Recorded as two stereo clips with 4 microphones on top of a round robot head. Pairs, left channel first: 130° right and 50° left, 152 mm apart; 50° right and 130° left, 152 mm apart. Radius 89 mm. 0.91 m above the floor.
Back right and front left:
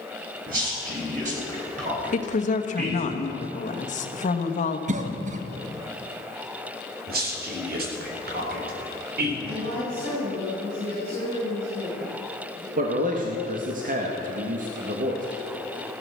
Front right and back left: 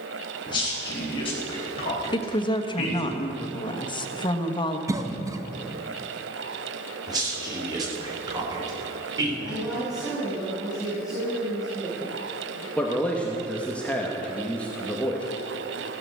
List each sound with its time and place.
0.5 s a man speaking: 15° left, 7 m; by 3.1 s straight ahead, 5 m
2.1 s a woman speaking: 105° right, 1.4 m
4.9 s a cough: 65° left, 1.4 m
7.1 s a man speaking: 65° left, 4 m
9.5 s a woman speaking: 45° left, 6.5 m
12.8 s a man speaking: 35° left, 1.5 m